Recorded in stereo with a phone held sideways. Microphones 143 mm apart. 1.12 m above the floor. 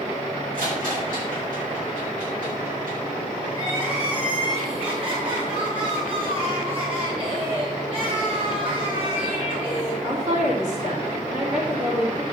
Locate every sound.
0.5 s a rattle: 75° right (ahead or behind), 7 m
3.5 s crying: 40° right (ahead or behind), 4 m
10.0 s a woman speaking: 65° right (ahead or behind), 4 m